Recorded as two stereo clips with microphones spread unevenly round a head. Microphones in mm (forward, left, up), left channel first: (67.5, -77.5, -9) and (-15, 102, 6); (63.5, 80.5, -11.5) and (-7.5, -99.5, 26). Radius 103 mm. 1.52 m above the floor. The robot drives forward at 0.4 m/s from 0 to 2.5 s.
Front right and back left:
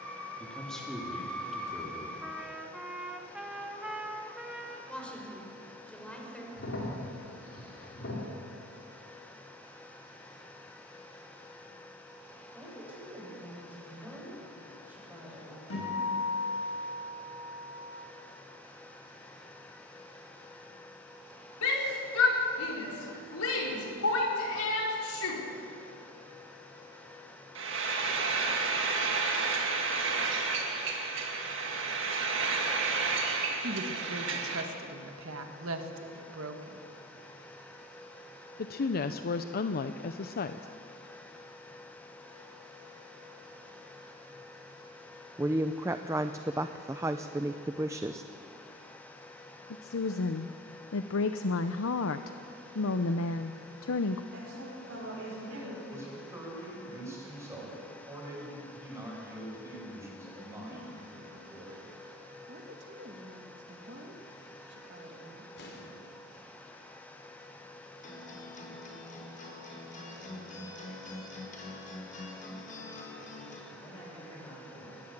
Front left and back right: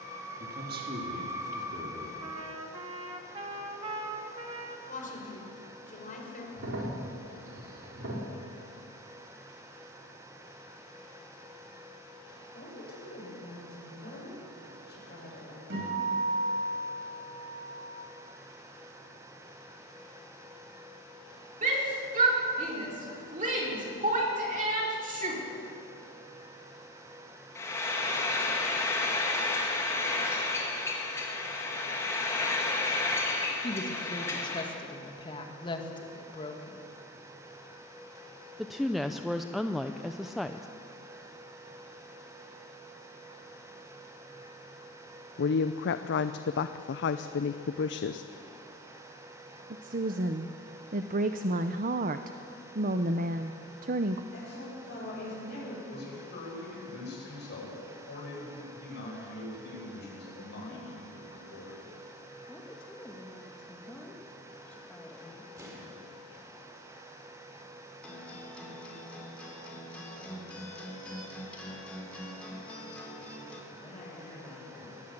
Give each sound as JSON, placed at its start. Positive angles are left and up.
{"t": 0.4, "sound": "a man speaking", "azimuth_deg": -155, "distance_m": 3.0}
{"t": 2.2, "sound": "a trumpet", "azimuth_deg": -160, "distance_m": 1.2}
{"t": 4.9, "sound": "a woman speaking", "azimuth_deg": 20, "distance_m": 5.0}
{"t": 6.6, "sound": "a crack", "azimuth_deg": -100, "distance_m": 4.0}
{"t": 12.5, "sound": "a woman speaking", "azimuth_deg": 35, "distance_m": 8.5}
{"t": 15.7, "sound": "a guitar", "azimuth_deg": -85, "distance_m": 9.5}
{"t": 21.6, "sound": "a shout", "azimuth_deg": -65, "distance_m": 5.0}
{"t": 27.6, "sound": "frying", "azimuth_deg": 145, "distance_m": 2.5}
{"t": 33.6, "sound": "a woman speaking", "azimuth_deg": 135, "distance_m": 1.8}
{"t": 38.6, "sound": "a woman speaking", "azimuth_deg": -25, "distance_m": 0.6}
{"t": 45.4, "sound": "a woman speaking", "azimuth_deg": 40, "distance_m": 0.7}
{"t": 49.7, "sound": "a woman speaking", "azimuth_deg": -80, "distance_m": 0.7}
{"t": 54.3, "sound": "a woman speaking", "azimuth_deg": 110, "distance_m": 6.0}
{"t": 55.9, "sound": "a man speaking", "azimuth_deg": 40, "distance_m": 8.5}
{"t": 62.5, "sound": "a woman speaking", "azimuth_deg": 155, "distance_m": 2.5}
{"t": 65.6, "sound": "an explosion", "azimuth_deg": -40, "distance_m": 4.5}
{"t": 68.0, "sound": "a guitar", "azimuth_deg": -15, "distance_m": 4.5}
{"t": 73.7, "sound": "a man speaking", "azimuth_deg": 5, "distance_m": 6.0}